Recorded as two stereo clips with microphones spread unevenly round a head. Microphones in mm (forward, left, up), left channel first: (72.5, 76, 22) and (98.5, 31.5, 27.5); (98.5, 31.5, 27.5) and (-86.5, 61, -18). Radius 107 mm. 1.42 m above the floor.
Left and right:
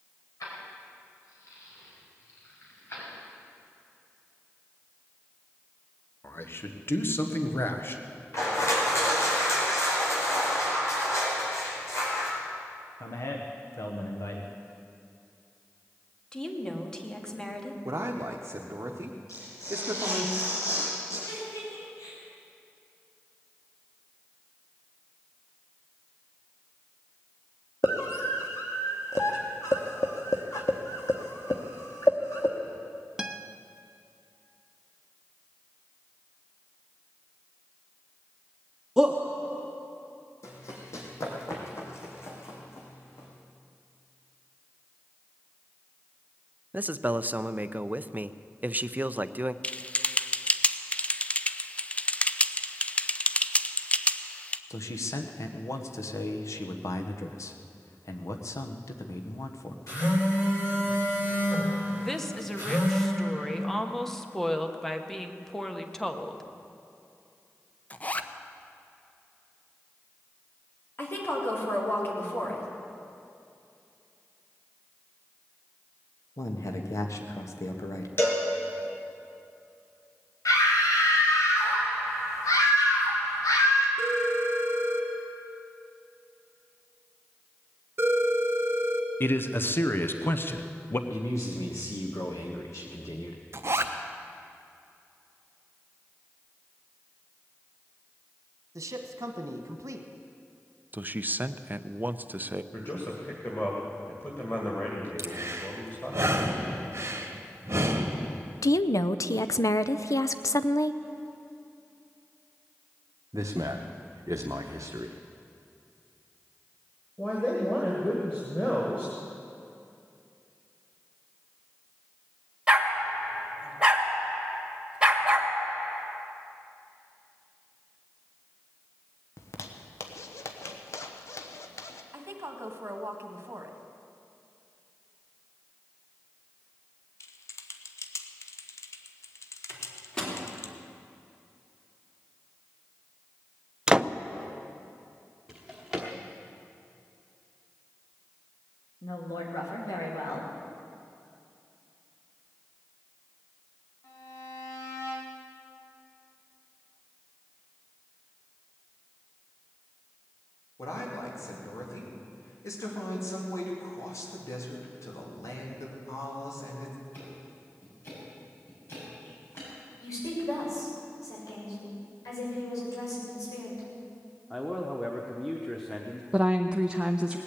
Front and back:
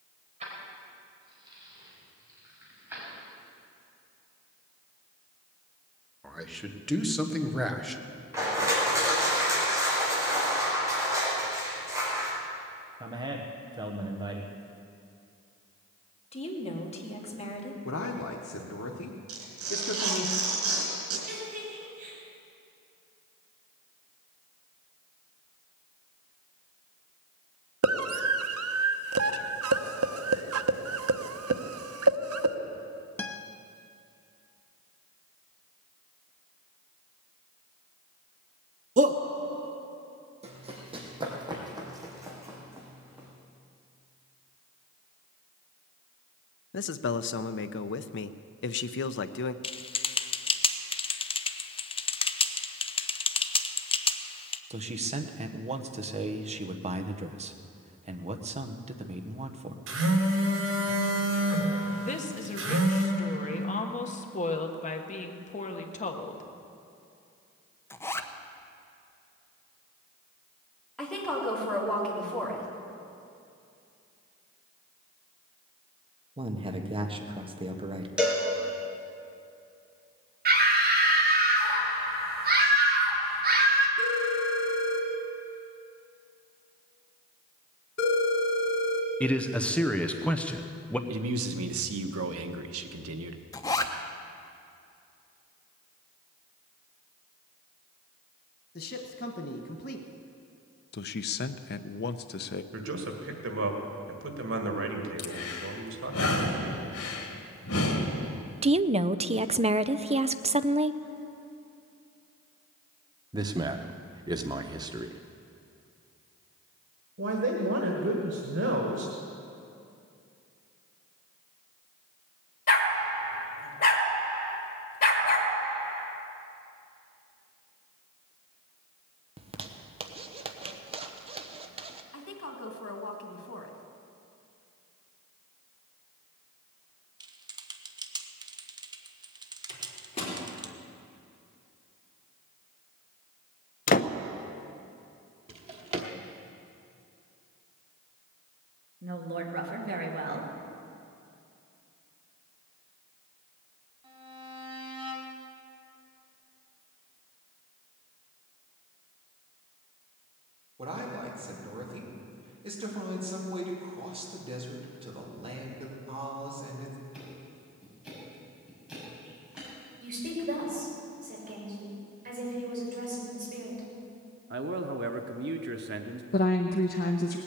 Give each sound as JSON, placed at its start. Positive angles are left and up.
{"t": 0.4, "sound": "keys jangling", "azimuth_deg": 115, "distance_m": 4.0}
{"t": 6.2, "sound": "a man speaking", "azimuth_deg": 85, "distance_m": 1.5}
{"t": 8.3, "sound": "crushing", "azimuth_deg": 95, "distance_m": 5.0}
{"t": 13.0, "sound": "a man speaking", "azimuth_deg": 110, "distance_m": 1.2}
{"t": 16.3, "sound": "a woman speaking", "azimuth_deg": 45, "distance_m": 2.5}
{"t": 17.9, "sound": "a man speaking", "azimuth_deg": -35, "distance_m": 1.1}
{"t": 19.3, "sound": "tearing paper", "azimuth_deg": -175, "distance_m": 4.0}
{"t": 21.3, "sound": "a giggle", "azimuth_deg": 125, "distance_m": 4.0}
{"t": 27.8, "sound": "a scream", "azimuth_deg": -165, "distance_m": 0.9}
{"t": 33.2, "sound": "a guitar", "azimuth_deg": -20, "distance_m": 0.9}
{"t": 39.0, "sound": "a shout", "azimuth_deg": -145, "distance_m": 0.6}
{"t": 40.4, "sound": "running footsteps", "azimuth_deg": 110, "distance_m": 3.0}
{"t": 46.7, "sound": "a man speaking", "azimuth_deg": -5, "distance_m": 0.6}
{"t": 49.6, "sound": "typing on a keyboard", "azimuth_deg": 55, "distance_m": 0.7}
{"t": 54.7, "sound": "a man speaking", "azimuth_deg": 120, "distance_m": 1.2}
{"t": 59.9, "sound": "a phone buzzing", "azimuth_deg": 170, "distance_m": 4.0}
{"t": 62.0, "sound": "a woman speaking", "azimuth_deg": 35, "distance_m": 1.4}
{"t": 67.9, "sound": "a zipper", "azimuth_deg": 60, "distance_m": 0.8}
{"t": 71.0, "sound": "a woman speaking", "azimuth_deg": 75, "distance_m": 4.0}
{"t": 76.4, "sound": "a man speaking", "azimuth_deg": 110, "distance_m": 1.5}
{"t": 78.2, "sound": "a cowbell", "azimuth_deg": 80, "distance_m": 4.5}
{"t": 80.5, "sound": "a scream", "azimuth_deg": 135, "distance_m": 2.5}
{"t": 84.0, "sound": "a phone ringing", "azimuth_deg": -30, "distance_m": 2.0}
{"t": 89.2, "sound": "a man speaking", "azimuth_deg": 80, "distance_m": 0.8}
{"t": 91.1, "sound": "a man speaking", "azimuth_deg": -175, "distance_m": 1.1}
{"t": 93.5, "sound": "a zipper", "azimuth_deg": -70, "distance_m": 0.5}
{"t": 98.8, "sound": "a man speaking", "azimuth_deg": -55, "distance_m": 1.2}
{"t": 100.9, "sound": "a man speaking", "azimuth_deg": -15, "distance_m": 0.6}
{"t": 102.7, "sound": "a man speaking", "azimuth_deg": -170, "distance_m": 1.9}
{"t": 105.2, "sound": "breathing", "azimuth_deg": -30, "distance_m": 1.6}
{"t": 108.6, "sound": "a woman speaking", "azimuth_deg": 110, "distance_m": 0.5}
{"t": 113.3, "sound": "a man speaking", "azimuth_deg": -115, "distance_m": 0.6}
{"t": 117.2, "sound": "a man speaking", "azimuth_deg": -160, "distance_m": 1.5}
{"t": 122.7, "sound": "a dog barking", "azimuth_deg": 5, "distance_m": 2.0}
{"t": 129.4, "sound": "a zipper", "azimuth_deg": 120, "distance_m": 1.1}
{"t": 132.1, "sound": "a woman speaking", "azimuth_deg": -25, "distance_m": 2.0}
{"t": 137.2, "sound": "typing on a keyboard", "azimuth_deg": 105, "distance_m": 0.9}
{"t": 139.7, "sound": "a microwave", "azimuth_deg": 50, "distance_m": 4.0}
{"t": 143.9, "sound": "a door slam", "azimuth_deg": 10, "distance_m": 0.5}
{"t": 145.5, "sound": "a drawer", "azimuth_deg": -130, "distance_m": 1.0}
{"t": 149.0, "sound": "a woman speaking", "azimuth_deg": 135, "distance_m": 2.5}
{"t": 154.0, "sound": "a violin", "azimuth_deg": 105, "distance_m": 3.0}
{"t": 160.8, "sound": "a man speaking", "azimuth_deg": 115, "distance_m": 3.0}
{"t": 167.1, "sound": "ticking", "azimuth_deg": 85, "distance_m": 7.5}
{"t": 170.0, "sound": "a woman speaking", "azimuth_deg": 125, "distance_m": 7.5}
{"t": 174.5, "sound": "a man speaking", "azimuth_deg": -155, "distance_m": 0.9}
{"t": 176.3, "sound": "a woman speaking", "azimuth_deg": 5, "distance_m": 0.7}